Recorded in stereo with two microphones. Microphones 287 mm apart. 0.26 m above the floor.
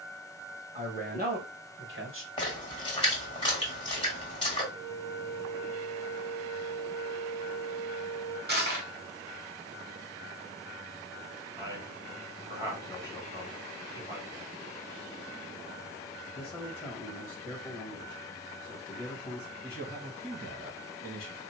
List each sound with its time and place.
0.8 s a man speaking: 25° right (ahead or behind), 1.0 m; by 2.3 s 45° right (ahead or behind), 1.3 m
2.4 s a splash: 20° left (ahead or behind), 1.7 m
4.7 s a flute: 15° right (ahead or behind), 0.6 m
8.5 s crushing: 35° right (ahead or behind), 1.1 m
11.6 s a man speaking: 15° right (ahead or behind), 2.5 m
16.4 s a man speaking: 10° left (ahead or behind), 1.7 m
19.6 s a man speaking: 35° right (ahead or behind), 1.7 m